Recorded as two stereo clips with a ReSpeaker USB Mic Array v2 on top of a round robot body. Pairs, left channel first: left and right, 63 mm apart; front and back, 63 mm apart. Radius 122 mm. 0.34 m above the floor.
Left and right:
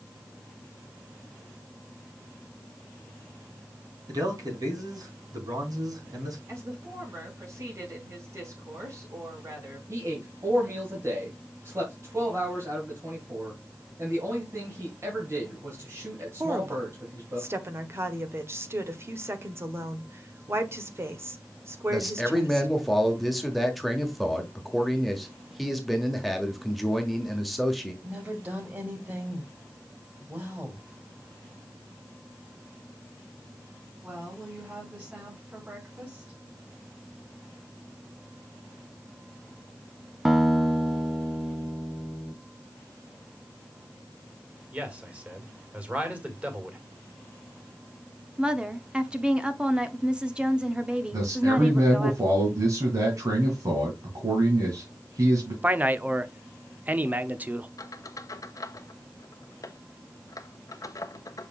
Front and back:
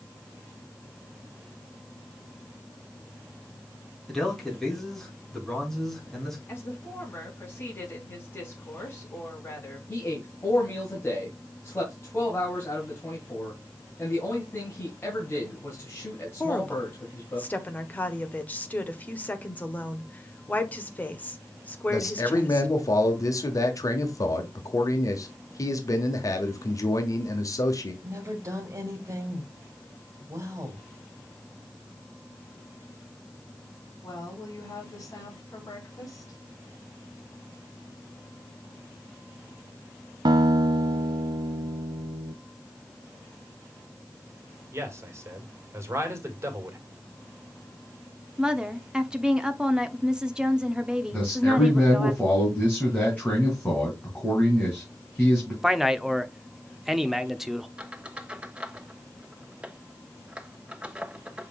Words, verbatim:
The delicate vases, the bronzes, and the... As the former proceeded in his discourse, or rather... He ate four meals a day, slept twelve hours out of the twenty-four, and the only thing he ever did was to shoot at small Horrible. birds with his bow. Stepan Arkadyevitch stood a few seconds alone, wiped his face, squared Thus, his every chest. man will follow this or that train of thought, according as he has been in the habit of conjoining and associating. Never done anything well. Well, will you have the South for breakfast? Yes, I said, as right as the devil would. Mother, after being up all night with Missus Jones and her baby, Thus, was not able to go out. Every man will follow this or that train of thought, according as he is finite or any magnitude.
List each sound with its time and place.
4.1 s a man speaking: 80° right, 4 m
6.5 s a woman speaking: 55° right, 5 m
9.9 s a man speaking: 50° right, 2.5 m
16.4 s a woman speaking: 60° right, 1.6 m
21.9 s a man speaking: straight ahead, 1.6 m
28.0 s a woman speaking: 145° right, 3 m
34.0 s a woman speaking: 25° right, 4 m
40.2 s a guitar: 175° right, 0.5 m
44.7 s a man speaking: 150° right, 2.5 m
48.4 s a woman speaking: 130° right, 1.1 m
51.1 s a man speaking: 65° right, 3.5 m
55.6 s a man speaking: 100° right, 0.9 m
57.8 s a squeak: 110° left, 1.0 m